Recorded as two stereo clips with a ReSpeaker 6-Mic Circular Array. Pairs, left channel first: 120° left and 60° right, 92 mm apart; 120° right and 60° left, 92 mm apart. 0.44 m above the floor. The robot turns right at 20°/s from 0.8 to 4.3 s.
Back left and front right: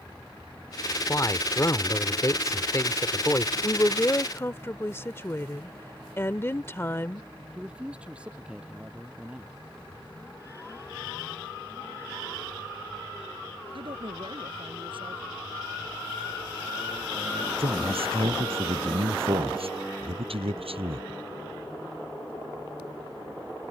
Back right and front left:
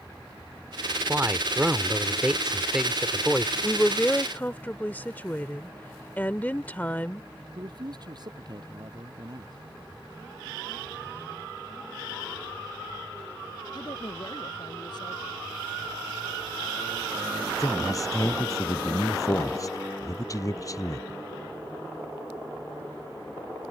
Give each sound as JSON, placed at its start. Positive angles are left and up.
{"t": 1.1, "sound": "a man speaking", "azimuth_deg": 110}
{"t": 3.6, "sound": "a woman speaking", "azimuth_deg": 160}
{"t": 7.5, "sound": "a man speaking", "azimuth_deg": 20}
{"t": 13.7, "sound": "a woman speaking", "azimuth_deg": -80}
{"t": 17.6, "sound": "a man speaking", "azimuth_deg": -65}